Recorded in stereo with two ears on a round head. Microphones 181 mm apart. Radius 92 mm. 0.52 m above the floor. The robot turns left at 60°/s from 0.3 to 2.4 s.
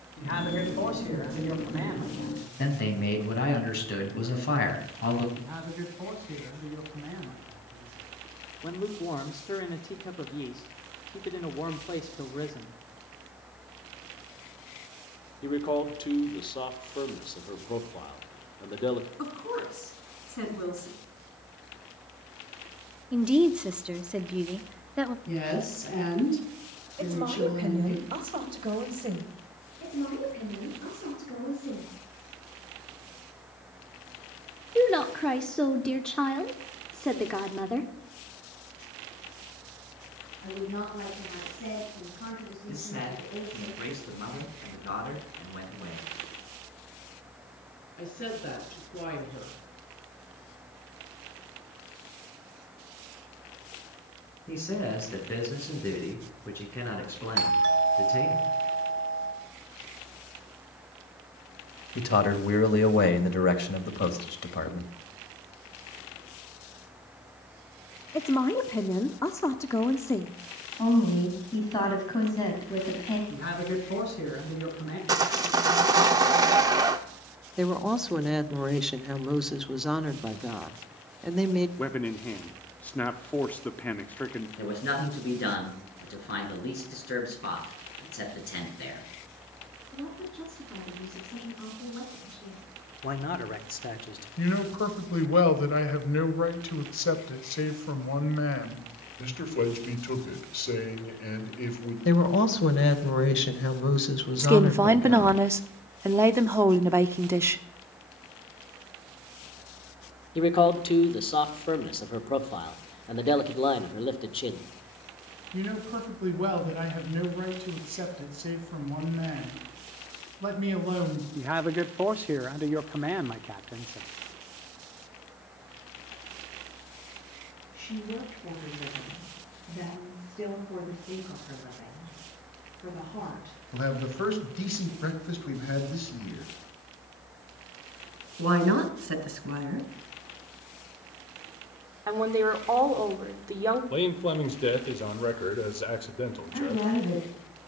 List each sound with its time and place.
0.2 s a man speaking: 75° left, 4.5 m; by 2.5 s 50° right, 4.5 m
2.6 s a man speaking: 50° left (ahead or behind), 4.5 m
5.3 s a man speaking: 10° right (ahead or behind), 5 m
8.6 s a man speaking: 20° left (ahead or behind), 1.2 m
15.4 s a man speaking: 25° left (ahead or behind), 1.4 m
19.2 s a woman speaking: 65° left (ahead or behind), 5.5 m
23.1 s a woman speaking: 5° right (ahead or behind), 0.7 m
25.3 s a woman speaking: 45° left (ahead or behind), 6 m
27.0 s a woman speaking: 25° right (ahead or behind), 2.5 m
29.8 s a woman speaking: 35° left (ahead or behind), 9.5 m
34.8 s a woman speaking: 5° left (ahead or behind), 1.3 m
40.4 s a woman speaking: 45° left (ahead or behind), 5.5 m
42.7 s a man speaking: 50° left (ahead or behind), 6.5 m
48.0 s a woman speaking: 40° left (ahead or behind), 7.5 m
54.5 s a man speaking: 10° left (ahead or behind), 6 m
57.4 s a doorbell: 55° right (ahead or behind), 4 m
62.0 s a man speaking: 55° left (ahead or behind), 2.5 m
68.1 s a woman speaking: 15° left (ahead or behind), 0.8 m
70.8 s a woman speaking: 20° left (ahead or behind), 3 m
73.3 s a man speaking: 55° left (ahead or behind), 6.5 m
75.1 s sawing: 20° right (ahead or behind), 1.0 m
77.6 s a woman speaking: centre (ahead or behind), 1.0 m
81.8 s a man speaking: 10° left (ahead or behind), 0.8 m
84.6 s a man speaking: 50° left (ahead or behind), 6.5 m
89.9 s a woman speaking: 5° left (ahead or behind), 8 m
93.0 s a man speaking: 45° left (ahead or behind), 1.7 m
94.4 s a man speaking: 70° left (ahead or behind), 2 m
99.2 s a man speaking: 50° left (ahead or behind), 2.5 m
102.0 s a woman speaking: 65° left (ahead or behind), 2 m
104.4 s a woman speaking: 15° right (ahead or behind), 0.7 m
110.3 s a man speaking: 25° left (ahead or behind), 1.3 m
115.5 s a man speaking: 30° right (ahead or behind), 4 m
121.3 s a man speaking: 10° right (ahead or behind), 0.7 m
127.7 s a woman speaking: 15° left (ahead or behind), 9.5 m
133.7 s a man speaking: 65° left (ahead or behind), 3.5 m
138.4 s a woman speaking: 75° right (ahead or behind), 3 m
142.1 s a woman speaking: 15° right (ahead or behind), 1.6 m
143.9 s a man speaking: 25° left (ahead or behind), 1.6 m
146.5 s a woman speaking: 30° left (ahead or behind), 5 m